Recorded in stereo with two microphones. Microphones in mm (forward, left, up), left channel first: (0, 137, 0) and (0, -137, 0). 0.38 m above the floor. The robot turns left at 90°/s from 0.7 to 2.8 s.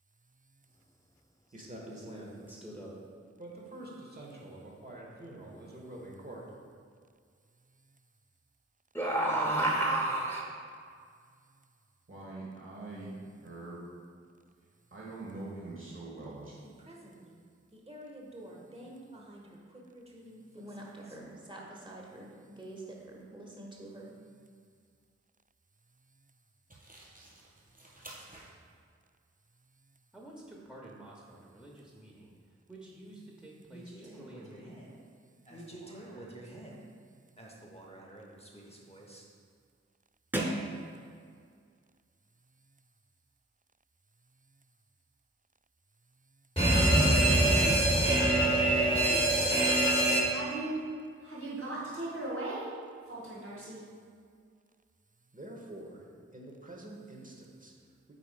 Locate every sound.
1.5 s a man speaking: 30° right (ahead or behind), 1.3 m; by 3.0 s 5° left (ahead or behind), 1.3 m
3.4 s a man speaking: 35° right (ahead or behind), 1.3 m
8.9 s a scream: 10° left (ahead or behind), 0.8 m
12.1 s a man speaking: 50° right (ahead or behind), 1.2 m
16.6 s a woman speaking: 20° right (ahead or behind), 0.9 m
20.5 s a woman speaking: 20° right (ahead or behind), 1.1 m
26.7 s sawing: 30° right (ahead or behind), 1.5 m
30.1 s a man speaking: 5° right (ahead or behind), 0.8 m
33.7 s a man speaking: 25° left (ahead or behind), 2 m
35.5 s a man speaking: 20° left (ahead or behind), 0.9 m
40.3 s a thud: 10° right (ahead or behind), 0.8 m
46.6 s a fire alarm: 20° left (ahead or behind), 1.8 m
50.3 s a woman speaking: 55° right (ahead or behind), 2.5 m
55.3 s a man speaking: 30° right (ahead or behind), 1.0 m